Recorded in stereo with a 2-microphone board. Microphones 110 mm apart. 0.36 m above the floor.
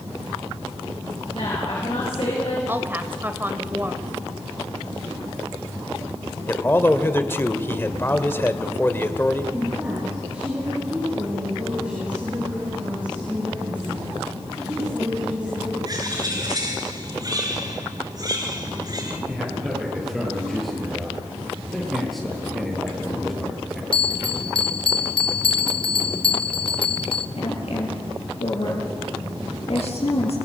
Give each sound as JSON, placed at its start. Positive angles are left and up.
{"t": 1.3, "sound": "a woman speaking", "side_deg": 50, "distance_m": 6.0}
{"t": 2.7, "sound": "a woman speaking", "side_deg": -20, "distance_m": 1.9}
{"t": 6.5, "sound": "a man speaking", "side_deg": 20, "distance_m": 1.5}
{"t": 9.5, "sound": "a woman speaking", "side_deg": -10, "distance_m": 8.0}
{"t": 15.9, "sound": "a bird", "side_deg": -35, "distance_m": 3.5}
{"t": 19.3, "sound": "a man speaking", "side_deg": 0, "distance_m": 9.0}
{"t": 23.9, "sound": "a bell", "side_deg": 50, "distance_m": 0.8}
{"t": 27.4, "sound": "a woman speaking", "side_deg": 65, "distance_m": 7.5}